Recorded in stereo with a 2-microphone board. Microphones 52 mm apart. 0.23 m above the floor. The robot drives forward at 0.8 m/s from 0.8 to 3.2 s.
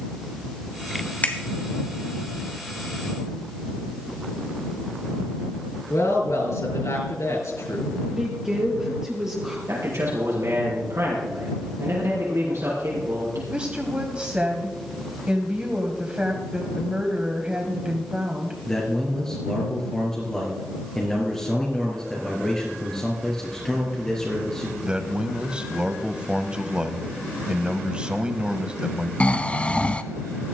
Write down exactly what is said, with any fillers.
Well, well, said the doctor, that's true. He gave it to his... Doctor Trestle was a man in crime, and evidently believed himself capable of... Mister Woods said, in view of the fact that the murderer hadn't been found, that wingless, larval forms of life, in numbers so enormous that vibration from someplace external to this earth is... That wingless, larval forms of life, in numbers so enormous that vibration...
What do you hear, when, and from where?
1.2 s a finger snap: 35° left (ahead or behind), 1.3 m; by 1.4 s 30° left (ahead or behind), 1.3 m
5.9 s a woman speaking: 70° left (ahead or behind), 4 m
8.1 s a woman speaking: 15° right (ahead or behind), 4.5 m
9.7 s a man speaking: 60° right (ahead or behind), 5 m
13.5 s a woman speaking: 20° right (ahead or behind), 1.6 m
18.6 s a man speaking: 10° left (ahead or behind), 3.5 m
24.8 s a man speaking: 15° right (ahead or behind), 1.0 m
29.2 s snoring: 25° left (ahead or behind), 0.6 m